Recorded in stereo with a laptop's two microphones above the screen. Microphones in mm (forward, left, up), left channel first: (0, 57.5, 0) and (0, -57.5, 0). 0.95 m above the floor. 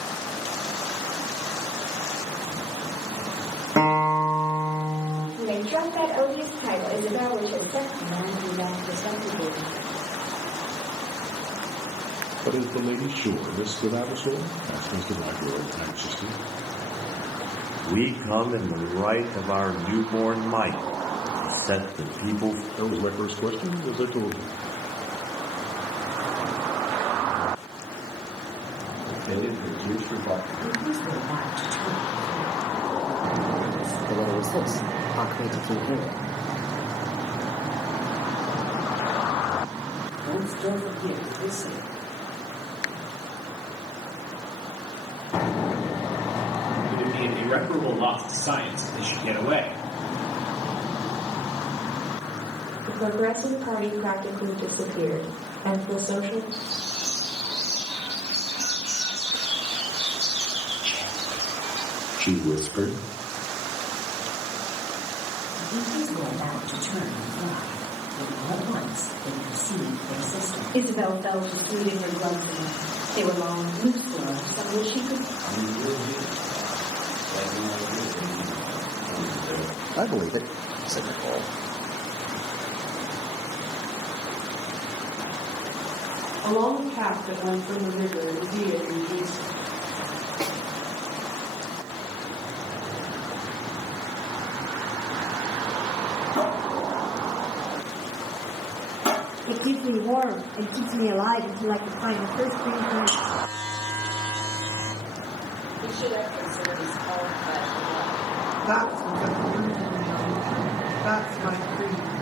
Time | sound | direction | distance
3.8 | a guitar | 30° right (ahead or behind) | 0.9 m
5.4 | a woman speaking | 50° right (ahead or behind) | 3.5 m
8.0 | a woman speaking | 85° right | 2.5 m
12.4 | a man speaking | 60° right (ahead or behind) | 0.6 m
17.9 | a man speaking | 20° right (ahead or behind) | 0.8 m
22.8 | a man speaking | 55° left (ahead or behind) | 0.6 m
29.0 | a man speaking | 70° right (ahead or behind) | 2.5 m
30.5 | a woman speaking | 75° right (ahead or behind) | 3.5 m
34.1 | a man speaking | 35° left (ahead or behind) | 1.2 m
40.2 | a man speaking | 60° right (ahead or behind) | 2.5 m
46.9 | a man speaking | 85° right | 1.8 m
52.9 | a woman speaking | 50° right (ahead or behind) | 2.5 m
56.5 | a bird | 65° right (ahead or behind) | 3 m
60.8 | a man speaking | 5° left (ahead or behind) | 1.7 m
65.6 | a woman speaking | 65° right (ahead or behind) | 3 m
70.7 | a woman speaking | 50° right (ahead or behind) | 3.5 m
75.4 | a man speaking | 60° right (ahead or behind) | 3.5 m
80.0 | a man speaking | 35° right (ahead or behind) | 0.6 m
86.4 | a woman speaking | 35° right (ahead or behind) | 2.5 m
90.4 | a snare drum | 30° right (ahead or behind) | 2 m
96.3 | a cupboard door | 55° right (ahead or behind) | 4.5 m
99.5 | a woman speaking | 20° right (ahead or behind) | 0.8 m
103.1 | a buzzer | 55° right (ahead or behind) | 1.4 m
105.8 | a woman speaking | 75° right (ahead or behind) | 3.5 m
108.7 | a woman speaking | 30° right (ahead or behind) | 1.0 m